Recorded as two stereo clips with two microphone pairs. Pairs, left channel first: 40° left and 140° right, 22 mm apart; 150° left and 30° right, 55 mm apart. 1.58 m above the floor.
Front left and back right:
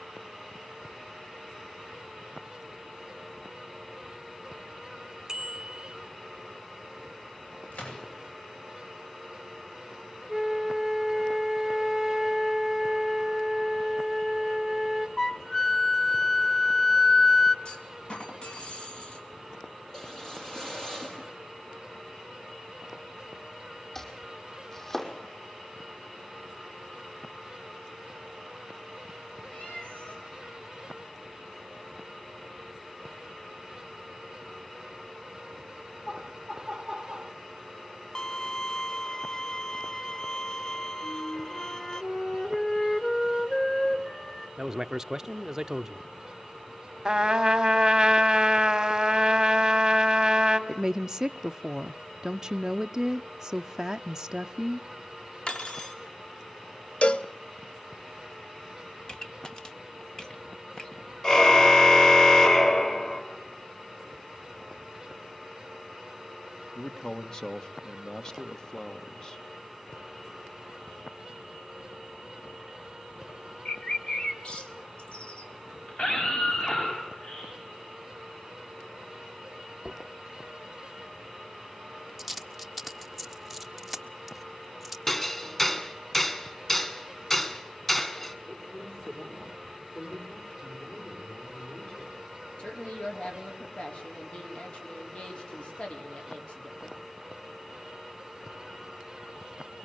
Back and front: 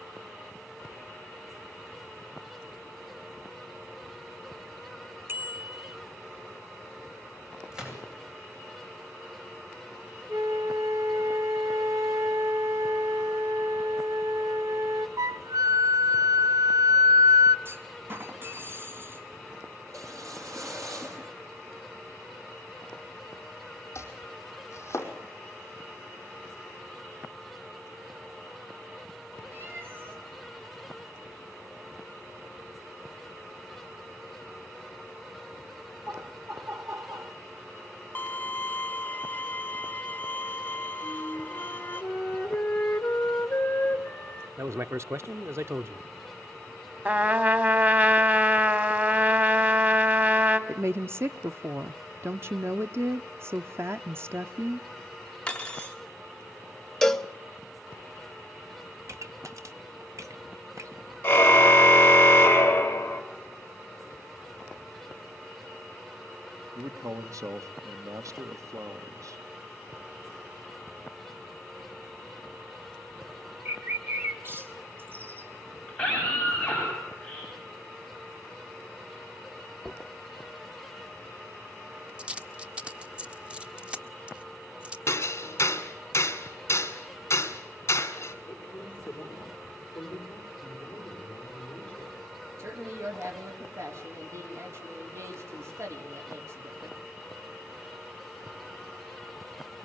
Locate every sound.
5.3 s a bicycle bell: 70° right, 3.5 m
7.7 s a gunshot: 50° left, 9.5 m
10.3 s a flute: 50° right, 1.3 m
15.2 s a flute: 30° right, 0.9 m
17.6 s a clunk: 10° left, 3 m
19.9 s a whoosh: 10° right, 8.5 m
23.9 s chopping: 115° left, 5.5 m
29.5 s a cat meowing: 15° left, 7.5 m
36.1 s laughter: 55° right, 2 m
38.1 s a violin: 100° left, 0.5 m
41.0 s a flute: 90° left, 2.5 m
44.6 s a man speaking: 65° right, 0.8 m
47.0 s a trumpet: 75° right, 1.8 m
50.7 s a woman speaking: 65° right, 0.6 m
55.5 s cutlery clinking: 80° left, 2 m
57.0 s a cowbell: 70° left, 0.9 m
59.1 s a pop: 10° right, 1.5 m
61.2 s a car horn: 95° left, 4 m
66.8 s a man speaking: 15° right, 1.6 m
73.7 s a bird: 15° left, 2 m
75.9 s a scream: 75° left, 8.5 m
79.8 s a dropped coin: 40° right, 0.9 m
85.1 s hammering: 115° left, 2.5 m
88.5 s a woman speaking: 85° left, 5.5 m
92.6 s a woman speaking: 5° left, 4 m